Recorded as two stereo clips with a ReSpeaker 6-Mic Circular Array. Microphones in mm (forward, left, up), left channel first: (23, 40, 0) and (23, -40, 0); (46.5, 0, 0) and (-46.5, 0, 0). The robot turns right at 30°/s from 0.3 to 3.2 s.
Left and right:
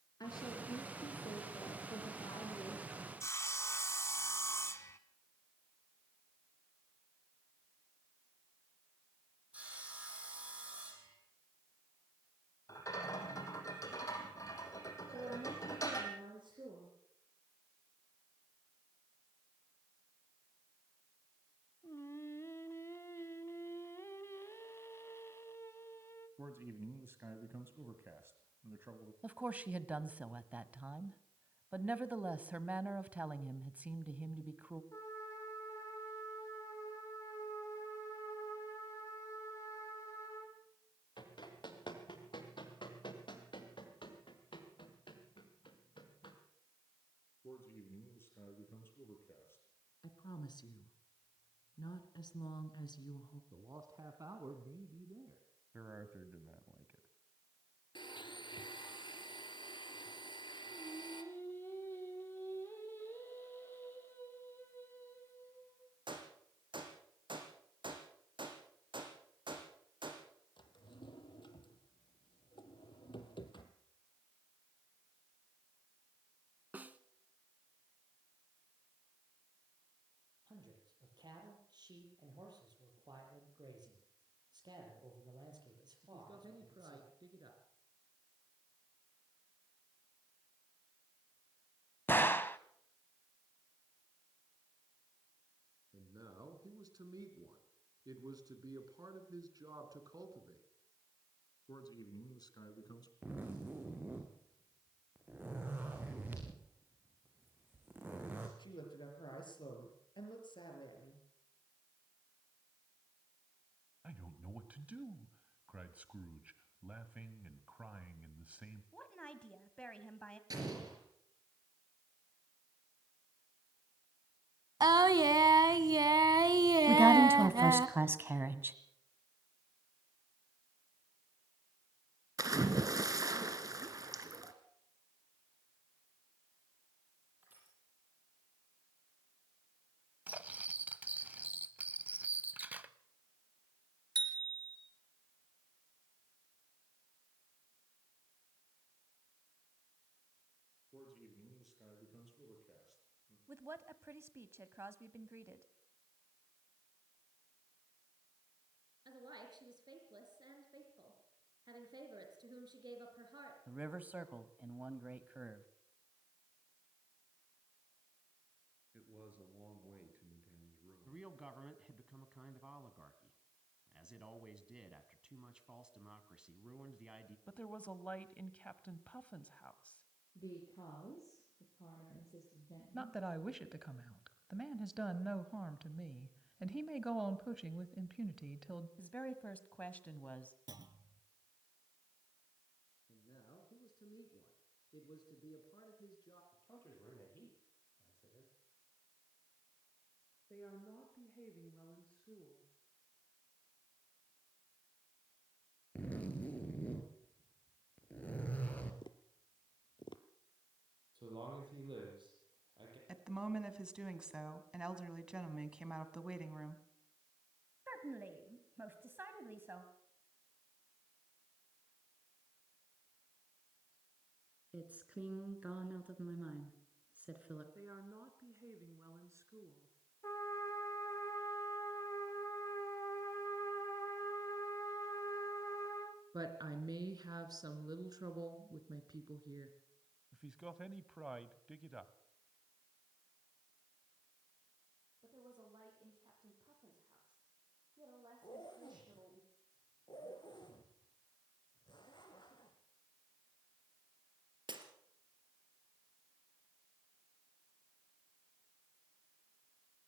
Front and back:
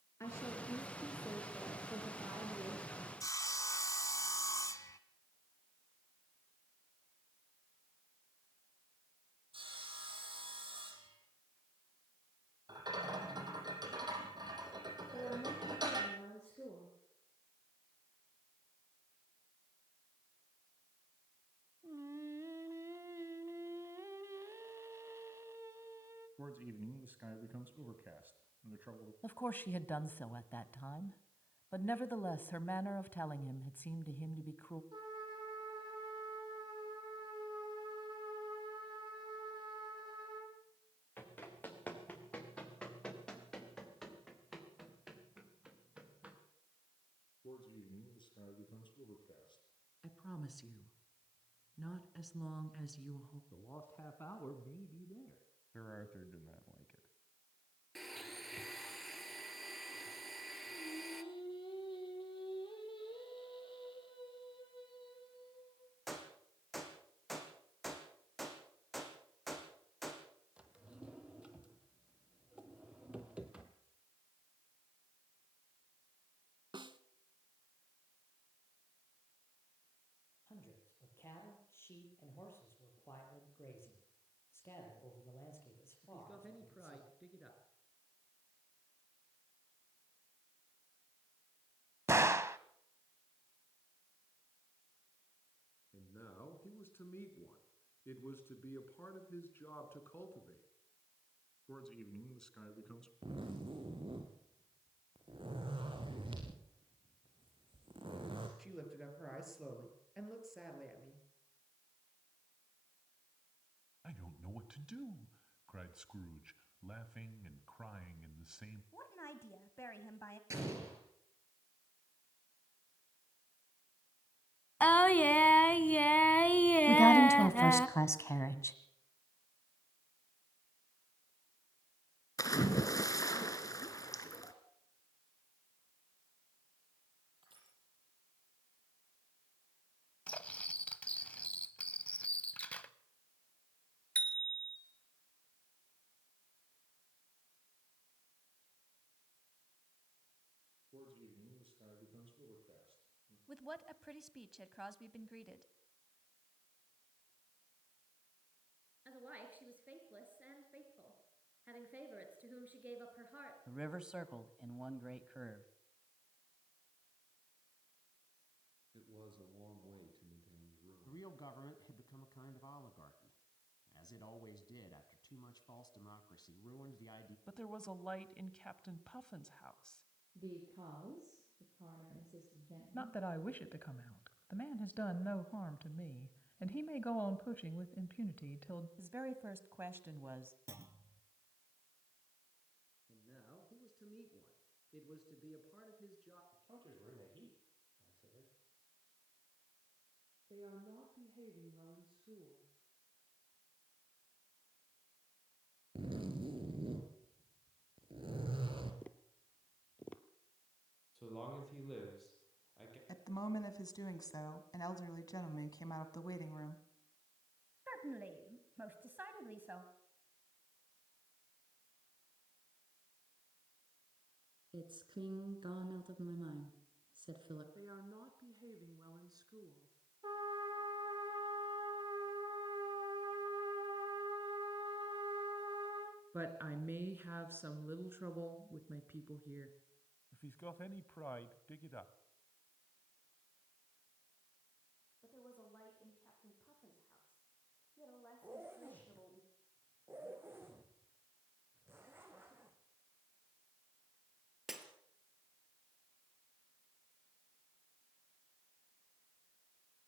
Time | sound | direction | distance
0.2 | a woman speaking | 60° left | 3.5 m
3.2 | sawing | 45° left | 1.3 m
9.5 | sawing | 165° right | 4.5 m
12.7 | a rattle | 140° left | 4 m
15.1 | a woman speaking | 85° right | 7 m
21.8 | singing | 135° left | 0.9 m
26.4 | a man speaking | 125° right | 1.4 m
29.2 | a woman speaking | 40° right | 1.0 m
34.9 | a trumpet | 145° left | 4.5 m
41.2 | running footsteps | 70° left | 5 m
47.4 | a man speaking | 30° left | 4.5 m
50.0 | a woman speaking | 90° left | 2.5 m
53.5 | a man speaking | 60° right | 1.7 m
55.7 | a man speaking | 70° right | 1.0 m
58.0 | a blender | 90° left | 2 m
60.7 | singing | 30° left | 4 m
66.1 | a gunshot | 90° right | 3.5 m
70.6 | a drawer | 100° left | 1.7 m
76.7 | a snare drum | 155° right | 0.8 m
80.5 | a man speaking | 65° right | 6 m
86.0 | a man speaking | 95° right | 3 m
92.1 | a gunshot | 135° left | 0.7 m
95.9 | a man speaking | 60° right | 3 m
101.7 | a man speaking | 80° left | 2.5 m
103.2 | a zipper | 155° right | 3.5 m
108.6 | a man speaking | 95° left | 5.5 m
114.0 | a man speaking | 115° right | 1.3 m
118.9 | a woman speaking | 25° left | 1.4 m
120.5 | an explosion | 125° right | 4.5 m
124.8 | singing | 70° right | 0.7 m
126.9 | a woman speaking | 45° right | 1.5 m
132.4 | a splash | 50° right | 1.7 m
137.4 | crushing | 155° right | 6.5 m
140.3 | cutlery clinking | 55° right | 0.7 m
144.2 | a bicycle bell | 75° right | 2.5 m
150.9 | a man speaking | 175° right | 7 m
153.5 | a woman speaking | 95° right | 1.1 m
159.1 | a woman speaking | 110° right | 4.5 m
163.7 | a man speaking | 115° right | 1.0 m
168.9 | a man speaking | 160° right | 4 m
171.1 | a man speaking | 15° right | 1.6 m
177.5 | a woman speaking | 65° left | 1.1 m
180.3 | a woman speaking | 135° left | 5 m
182.9 | a woman speaking | 10° right | 1.3 m
189.0 | a woman speaking | 140° left | 1.4 m
190.7 | a clunk | 120° right | 1.0 m
193.1 | a man speaking | 95° left | 3 m
196.5 | a man speaking | 150° left | 8.5 m
200.5 | a woman speaking | 165° left | 3.5 m
205.9 | a zipper | 160° left | 2.5 m
209.0 | tapping | 75° left | 1.0 m
211.2 | a man speaking | 90° right | 6.5 m
213.1 | a woman speaking | 15° right | 2.0 m
217.9 | a woman speaking | 125° right | 1.8 m
224.7 | a woman speaking | 160° right | 3 m
227.8 | a woman speaking | 140° right | 3 m
230.2 | a trumpet | 145° left | 3 m
236.3 | a woman speaking | 115° right | 2.5 m
240.3 | a man speaking | 20° right | 1.0 m
245.2 | a woman speaking | 70° right | 8.5 m
248.4 | a zipper | 115° left | 3 m
254.7 | breaking glass | 95° right | 2.5 m